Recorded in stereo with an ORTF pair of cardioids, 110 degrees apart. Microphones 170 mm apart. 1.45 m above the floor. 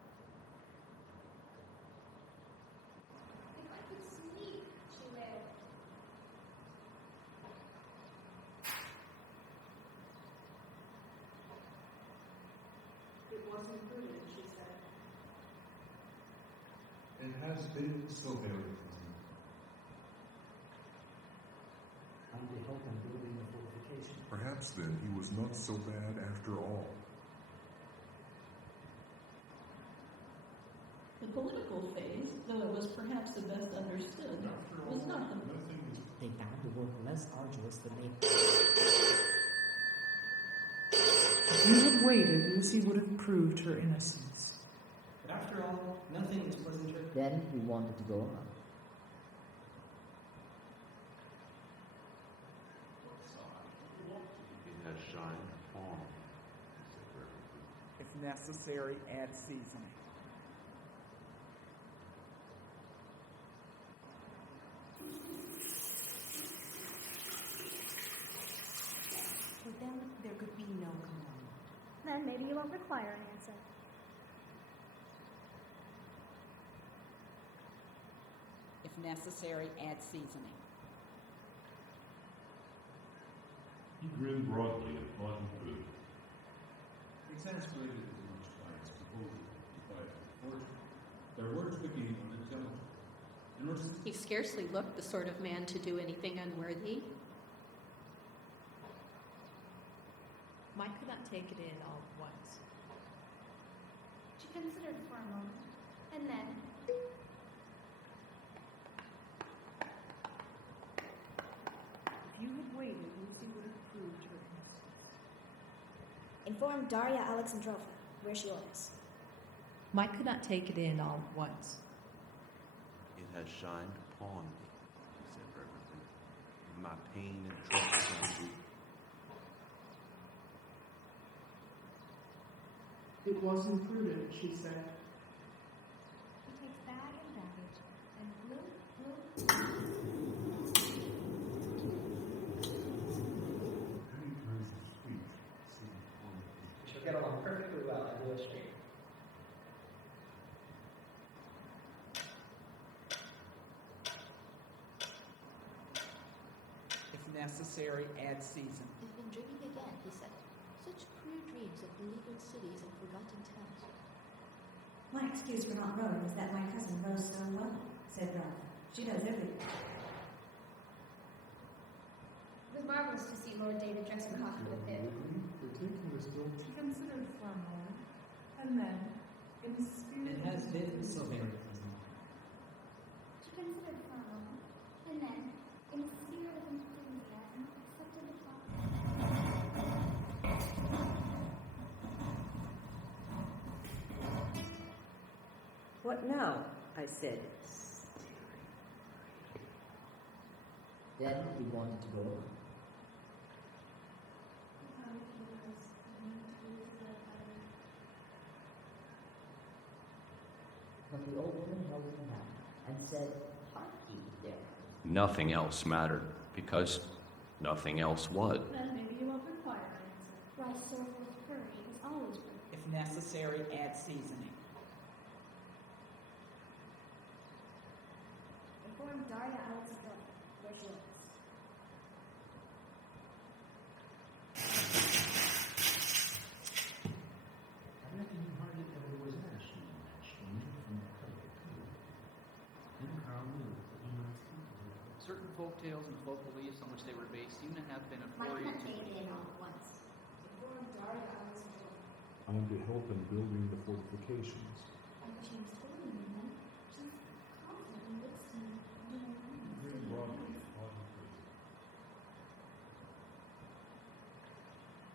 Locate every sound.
3.6 s a woman speaking: 35° right, 3 m
8.6 s a zipper: 55° right, 3.5 m
13.3 s a woman speaking: 40° right, 3.5 m
17.2 s a man speaking: 25° right, 3 m
22.3 s a man speaking: 20° right, 1.4 m
24.3 s a man speaking: 15° right, 0.9 m
31.2 s a woman speaking: 35° right, 1.6 m
34.4 s a man speaking: 45° right, 2.5 m
36.2 s a man speaking: 45° right, 1.1 m
38.2 s a phone ringing: 45° right, 1.3 m
41.5 s a woman speaking: 15° right, 0.9 m
45.2 s a man speaking: 40° right, 2.5 m
47.1 s a man speaking: 5° right, 0.6 m
53.0 s a man speaking: 70° right, 3.5 m
54.6 s a man speaking: 5° right, 1.0 m
58.0 s a woman speaking: 15° right, 0.5 m
65.0 s a running tap: 15° right, 3 m
69.6 s a woman speaking: 5° left, 1.4 m
72.0 s a woman speaking: 15° right, 0.5 m
78.8 s a woman speaking: 35° left, 0.5 m
84.0 s a man speaking: 10° right, 2.5 m
87.3 s a man speaking: 40° right, 1.9 m
94.0 s a woman speaking: straight ahead, 0.8 m
100.8 s a woman speaking: 50° left, 0.7 m
104.4 s a woman speaking: 5° right, 1.5 m
106.9 s a cowbell: 55° left, 0.6 m
108.6 s tapping: 60° right, 0.6 m
112.2 s a woman speaking: 10° right, 1.0 m
116.5 s a woman speaking: 35° left, 0.8 m
119.9 s a woman speaking: 50° right, 0.6 m
123.2 s a man speaking: straight ahead, 0.6 m
127.5 s tearing paper: 10° right, 1.4 m
133.2 s a woman speaking: 55° right, 1.4 m
136.5 s a woman speaking: 25° left, 1.1 m
139.4 s a pop: 40° left, 0.6 m
144.1 s a man speaking: 20° right, 1.9 m
146.8 s a man speaking: 70° right, 3 m
152.1 s ticking: 45° left, 0.7 m
157.1 s a woman speaking: 60° right, 0.8 m
159.0 s a woman speaking: straight ahead, 1.1 m
165.1 s a woman speaking: 50° right, 3 m
169.6 s an explosion: 65° right, 2 m
172.7 s a woman speaking: 70° right, 1.5 m
174.3 s a man speaking: 65° right, 1.6 m
176.6 s a woman speaking: 15° right, 1.7 m
180.2 s a man speaking: 40° right, 1.5 m
183.4 s a woman speaking: 25° right, 1.9 m
188.7 s writing: 55° right, 3.5 m
194.5 s a guitar: 60° right, 3.5 m
196.0 s a woman speaking: 10° left, 0.8 m
197.6 s whispering: 5° right, 0.5 m
201.2 s a man speaking: 60° right, 1.4 m
204.8 s a woman speaking: 50° right, 3.5 m
211.1 s a man speaking: 10° right, 1.4 m
215.0 s a man speaking: 5° left, 0.6 m
218.7 s a woman speaking: 50° right, 2 m
220.6 s a woman speaking: 25° right, 1.4 m
222.7 s a woman speaking: 40° right, 1.1 m
228.8 s a woman speaking: 10° right, 1.1 m
234.6 s crumpling: 45° right, 0.9 m
238.0 s a man speaking: 5° right, 2.0 m
243.0 s a man speaking: straight ahead, 2.0 m
245.2 s a man speaking: 5° right, 1.0 m
248.4 s a woman speaking: 30° right, 2.5 m
250.4 s a woman speaking: 45° right, 4 m
252.5 s a man speaking: 60° left, 0.6 m
255.2 s a woman speaking: 50° right, 3 m
259.6 s a man speaking: 20° left, 1.1 m